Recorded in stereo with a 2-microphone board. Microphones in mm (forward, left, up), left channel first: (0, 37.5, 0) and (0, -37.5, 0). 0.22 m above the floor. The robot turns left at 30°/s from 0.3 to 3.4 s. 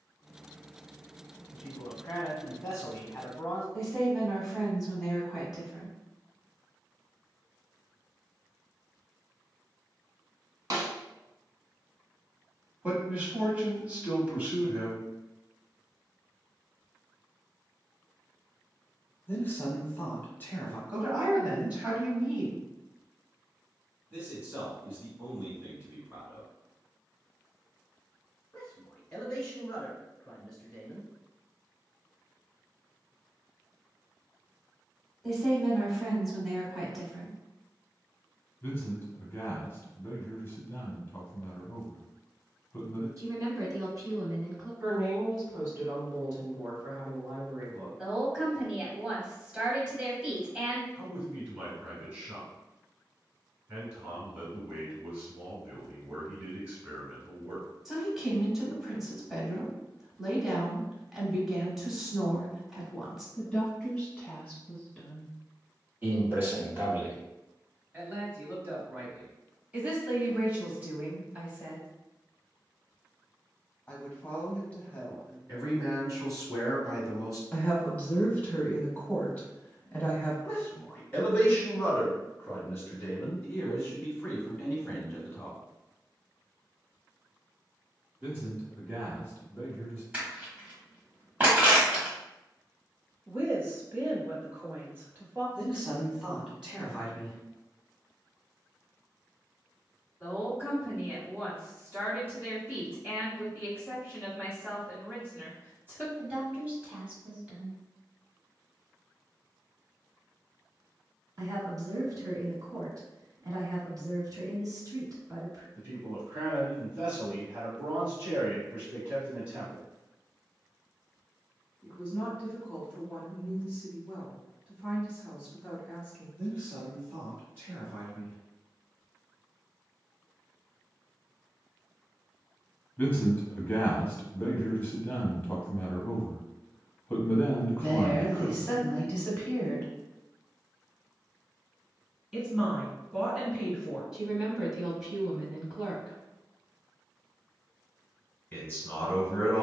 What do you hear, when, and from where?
1.5 s a man speaking: 25° left (ahead or behind), 1.2 m
3.7 s a woman speaking: 10° right (ahead or behind), 1.6 m
10.7 s a snare drum: 50° right (ahead or behind), 0.9 m
12.8 s a man speaking: 20° right (ahead or behind), 1.0 m
19.3 s a man speaking: 25° left (ahead or behind), 1.0 m
20.9 s a woman speaking: 20° right (ahead or behind), 1.0 m
24.1 s a man speaking: 20° right (ahead or behind), 1.8 m
28.5 s a man speaking: 10° left (ahead or behind), 1.4 m
35.2 s a woman speaking: 5° right (ahead or behind), 1.1 m
38.6 s a man speaking: 30° left (ahead or behind), 1.1 m
43.2 s a woman speaking: 45° right (ahead or behind), 1.5 m
44.8 s a woman speaking: 25° right (ahead or behind), 1.3 m
48.0 s a woman speaking: 10° right (ahead or behind), 0.9 m
51.0 s a man speaking: 25° right (ahead or behind), 1.6 m
57.9 s a woman speaking: 5° right (ahead or behind), 1.0 m
63.4 s a woman speaking: 5° left (ahead or behind), 1.3 m
66.0 s a man speaking: 25° right (ahead or behind), 1.1 m
67.9 s a man speaking: 25° right (ahead or behind), 1.2 m
69.7 s a woman speaking: 20° right (ahead or behind), 0.9 m
73.9 s a woman speaking: 15° left (ahead or behind), 0.9 m
75.5 s a man speaking: 40° right (ahead or behind), 1.4 m
77.5 s a woman speaking: 20° left (ahead or behind), 1.1 m
80.5 s a man speaking: 10° left (ahead or behind), 1.4 m
83.4 s a man speaking: 10° left (ahead or behind), 1.2 m
88.2 s a man speaking: 25° right (ahead or behind), 1.3 m
90.1 s crushing: 20° right (ahead or behind), 1.0 m
93.3 s a woman speaking: 25° right (ahead or behind), 1.1 m
95.5 s a man speaking: 10° right (ahead or behind), 1.6 m
100.2 s a woman speaking: 25° right (ahead or behind), 1.4 m
106.2 s a woman speaking: 20° right (ahead or behind), 1.1 m
111.4 s a woman speaking: 45° right (ahead or behind), 1.7 m
115.8 s a man speaking: 25° right (ahead or behind), 1.4 m
121.8 s a woman speaking: 10° right (ahead or behind), 1.7 m
126.4 s a man speaking: 30° right (ahead or behind), 1.5 m
133.0 s a man speaking: 20° left (ahead or behind), 1.0 m
137.8 s a woman speaking: 20° left (ahead or behind), 1.0 m
142.3 s a woman speaking: 10° right (ahead or behind), 2.0 m
144.1 s a woman speaking: 10° right (ahead or behind), 1.5 m
148.5 s a man speaking: 20° left (ahead or behind), 1.4 m